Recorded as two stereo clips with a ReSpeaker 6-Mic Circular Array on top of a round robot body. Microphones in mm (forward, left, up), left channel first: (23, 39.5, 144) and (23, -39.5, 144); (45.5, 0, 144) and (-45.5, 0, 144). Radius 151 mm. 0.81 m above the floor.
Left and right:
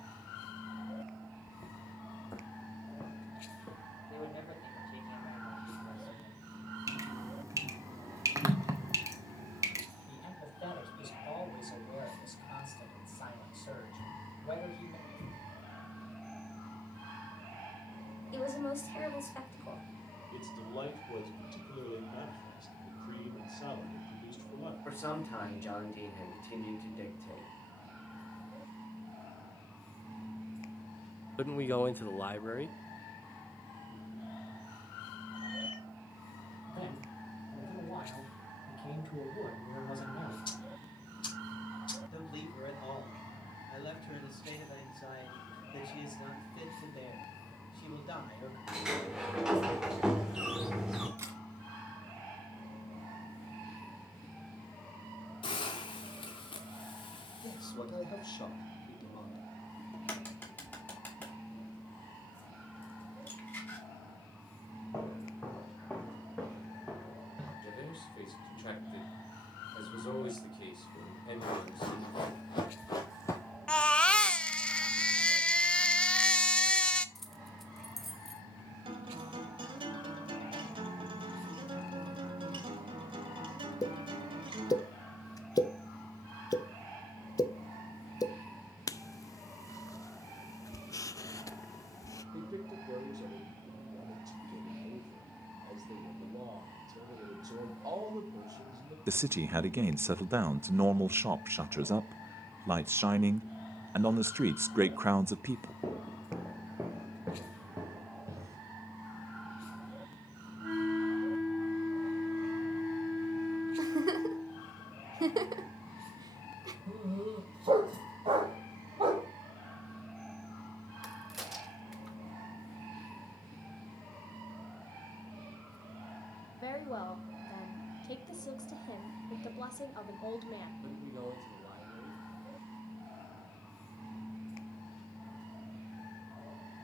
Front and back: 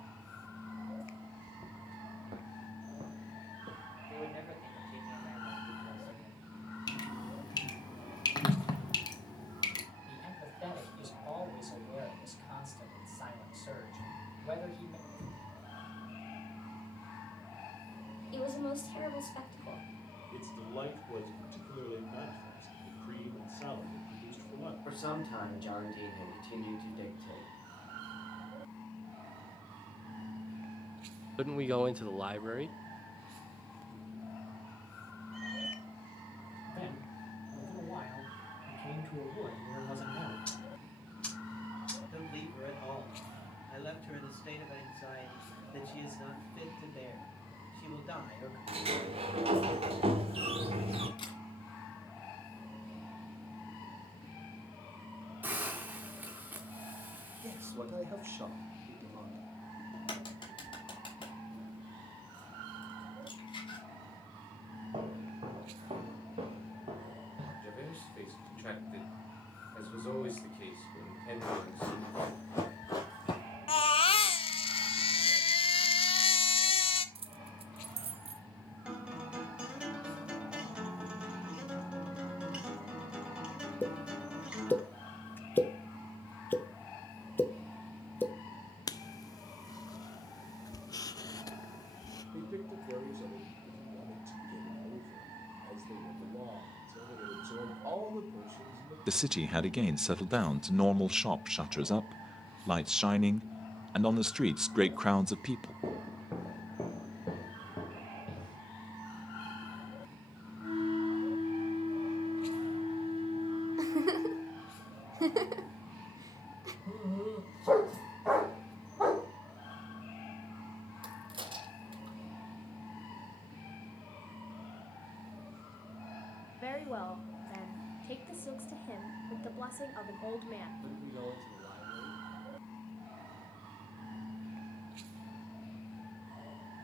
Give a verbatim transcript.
They would never think of changing my mind because the empathetic is always aware of this constant and silent surge, whether he may. It was a most terrible spectacle. Its delight was particularly manifest in the cream and salad it produced for lunch. For some time, John Dean had continued to dictate. Couldn't we go into the library? Then, over a while, we came to a wood where it was a note. Don't leave her at home. I left her in a state of anxiety that she is not fit to bear. She will die or... Yes, what I have shot, he demanded. Javert's face contracted, as was always the case when Henry was involved. The city had again settled down to normal shop shutters up, lights shining, and on the streets great crowds of people. Very well, then. Take the silks to him with the blessing of an old man. Couldn't we go into the library?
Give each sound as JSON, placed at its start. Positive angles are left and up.
{"t": 1.4, "sound": "footsteps", "azimuth_deg": 100, "distance_m": 0.9}
{"t": 4.1, "sound": "a man speaking", "azimuth_deg": 80, "distance_m": 3.5}
{"t": 6.9, "sound": "dripping", "azimuth_deg": -40, "distance_m": 1.8}
{"t": 10.1, "sound": "a man speaking", "azimuth_deg": 90, "distance_m": 6.0}
{"t": 14.0, "sound": "a thud", "azimuth_deg": 115, "distance_m": 3.0}
{"t": 18.3, "sound": "a woman speaking", "azimuth_deg": 30, "distance_m": 3.5}
{"t": 20.3, "sound": "a man speaking", "azimuth_deg": 65, "distance_m": 3.5}
{"t": 24.9, "sound": "a man speaking", "azimuth_deg": 30, "distance_m": 4.0}
{"t": 31.4, "sound": "a man speaking", "azimuth_deg": 115, "distance_m": 0.6}
{"t": 35.3, "sound": "a cat meowing", "azimuth_deg": 85, "distance_m": 6.0}
{"t": 36.7, "sound": "a man speaking", "azimuth_deg": 70, "distance_m": 5.0}
{"t": 40.5, "sound": "ticking", "azimuth_deg": 75, "distance_m": 4.5}
{"t": 42.1, "sound": "a man speaking", "azimuth_deg": 75, "distance_m": 5.0}
{"t": 48.7, "sound": "a sliding door", "azimuth_deg": -170, "distance_m": 1.0}
{"t": 51.2, "sound": "a camera shutter", "azimuth_deg": -35, "distance_m": 2.0}
{"t": 55.4, "sound": "a hiss", "azimuth_deg": 110, "distance_m": 0.5}
{"t": 57.4, "sound": "a man speaking", "azimuth_deg": 120, "distance_m": 1.5}
{"t": 59.9, "sound": "a crack", "azimuth_deg": 25, "distance_m": 3.5}
{"t": 64.9, "sound": "footsteps", "azimuth_deg": 150, "distance_m": 3.0}
{"t": 67.6, "sound": "a man speaking", "azimuth_deg": 75, "distance_m": 4.5}
{"t": 71.4, "sound": "running footsteps", "azimuth_deg": 85, "distance_m": 2.0}
{"t": 73.7, "sound": "a baby crying", "azimuth_deg": 15, "distance_m": 0.8}
{"t": 77.2, "sound": "keys jangling", "azimuth_deg": 180, "distance_m": 0.8}
{"t": 78.8, "sound": "a guitar", "azimuth_deg": -100, "distance_m": 1.7}
{"t": 83.8, "sound": "a pop", "azimuth_deg": 65, "distance_m": 1.2}
{"t": 88.9, "sound": "writing", "azimuth_deg": 45, "distance_m": 0.6}
{"t": 92.3, "sound": "a man speaking", "azimuth_deg": -120, "distance_m": 1.4}
{"t": 99.1, "sound": "a man speaking", "azimuth_deg": -100, "distance_m": 0.5}
{"t": 105.8, "sound": "footsteps", "azimuth_deg": 145, "distance_m": 0.8}
{"t": 110.6, "sound": "a flute", "azimuth_deg": 175, "distance_m": 3.5}
{"t": 113.8, "sound": "a giggle", "azimuth_deg": -130, "distance_m": 0.6}
{"t": 116.9, "sound": "a dog barking", "azimuth_deg": -95, "distance_m": 1.5}
{"t": 121.0, "sound": "a crack", "azimuth_deg": -175, "distance_m": 1.9}
{"t": 126.5, "sound": "a woman speaking", "azimuth_deg": 65, "distance_m": 1.5}
{"t": 130.8, "sound": "a man speaking", "azimuth_deg": -130, "distance_m": 1.6}